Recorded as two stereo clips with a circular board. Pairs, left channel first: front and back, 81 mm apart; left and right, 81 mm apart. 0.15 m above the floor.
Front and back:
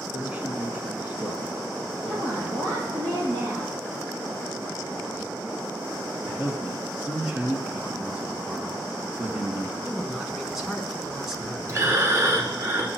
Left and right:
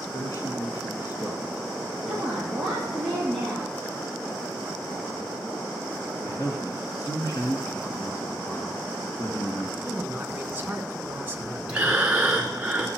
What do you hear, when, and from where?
0.1 s a man speaking: 120° left, 2.5 m
2.1 s a woman speaking: straight behind, 3 m
6.2 s a man speaking: 110° left, 2.5 m
9.8 s a man speaking: 100° right, 1.1 m
11.7 s breathing: 155° right, 1.5 m